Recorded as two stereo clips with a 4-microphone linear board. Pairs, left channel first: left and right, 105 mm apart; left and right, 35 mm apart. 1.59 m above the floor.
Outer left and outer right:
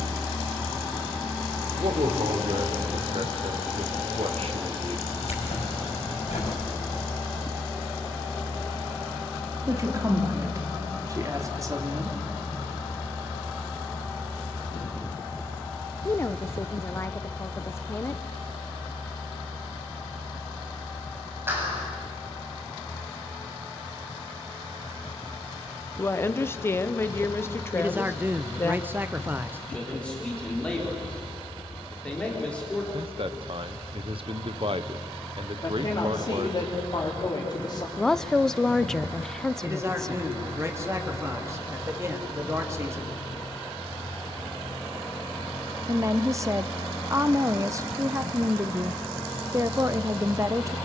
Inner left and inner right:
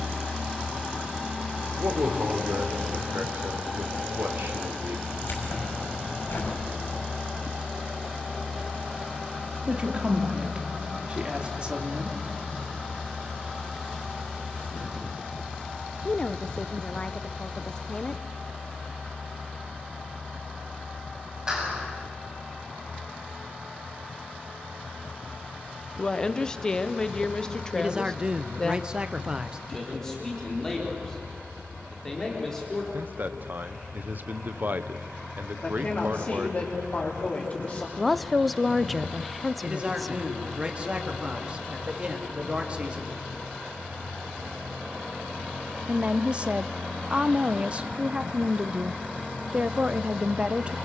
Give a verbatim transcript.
What was all the effect of the question of you? What'd you come by it? She asked suddenly. You know what the seasons are like at the poles of this planet. Do I understand, my dear Mister Travis? It is our doom, the great sacrifice. Children sweeten labors. They make misfortune. Since that time, it has been divided, and the great part lies feels larger and handsomer. It is our doom, the great sacrifice, at the end of the dark season. And then he said, Ah, Marius, who hath wounded you? Therefore it had been better to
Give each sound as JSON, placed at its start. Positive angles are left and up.
{"t": 1.8, "sound": "a man speaking", "side_deg": -70, "distance_m": 4.0}
{"t": 5.2, "sound": "keys jangling", "side_deg": 85, "distance_m": 6.5}
{"t": 9.6, "sound": "a woman speaking", "side_deg": -30, "distance_m": 3.0}
{"t": 16.1, "sound": "a woman speaking", "side_deg": 25, "distance_m": 0.6}
{"t": 21.5, "sound": "a clap", "side_deg": -20, "distance_m": 7.5}
{"t": 26.0, "sound": "a woman speaking", "side_deg": 20, "distance_m": 1.1}
{"t": 27.8, "sound": "a man speaking", "side_deg": -20, "distance_m": 0.5}
{"t": 29.7, "sound": "a man speaking", "side_deg": 10, "distance_m": 4.5}
{"t": 32.9, "sound": "a man speaking", "side_deg": -55, "distance_m": 1.0}
{"t": 35.6, "sound": "a woman speaking", "side_deg": 35, "distance_m": 4.0}
{"t": 38.0, "sound": "a woman speaking", "side_deg": 5, "distance_m": 0.7}
{"t": 39.6, "sound": "a man speaking", "side_deg": -30, "distance_m": 3.5}
{"t": 45.9, "sound": "a woman speaking", "side_deg": -30, "distance_m": 0.6}